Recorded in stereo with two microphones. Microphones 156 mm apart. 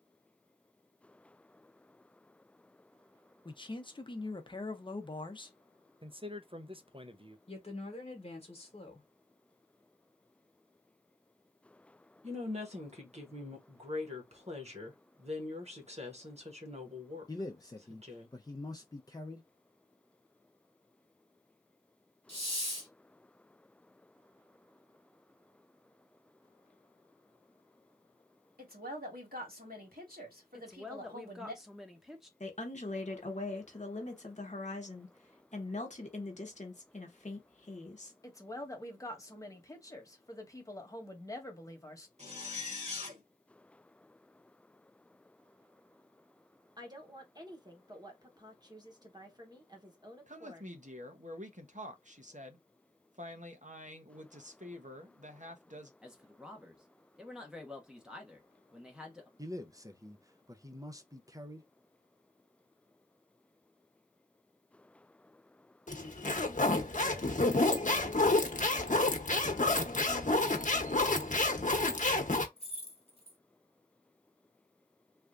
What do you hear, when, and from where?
3.5 s a man speaking: 30° left (ahead or behind), 0.7 m
6.0 s a man speaking: 35° right (ahead or behind), 0.5 m
7.5 s a woman speaking: 40° left (ahead or behind), 1.2 m
12.2 s a woman speaking: 45° right (ahead or behind), 1.3 m
17.3 s a man speaking: 25° left (ahead or behind), 0.5 m
22.3 s a hiss: 40° right (ahead or behind), 1.5 m
28.6 s a woman speaking: 75° right (ahead or behind), 2 m
30.5 s a woman speaking: centre (ahead or behind), 0.8 m
32.4 s a woman speaking: 50° left (ahead or behind), 1.3 m
38.2 s a woman speaking: 20° left (ahead or behind), 1.1 m
42.2 s a zipper: 45° right (ahead or behind), 1.5 m
46.8 s a woman speaking: 25° right (ahead or behind), 1.1 m
50.3 s a woman speaking: 50° right (ahead or behind), 0.8 m
56.0 s a man speaking: 5° right (ahead or behind), 0.9 m
59.4 s a man speaking: 20° right (ahead or behind), 0.6 m
65.9 s a zipper: 55° left (ahead or behind), 0.8 m
72.6 s keys jangling: 40° left (ahead or behind), 1.1 m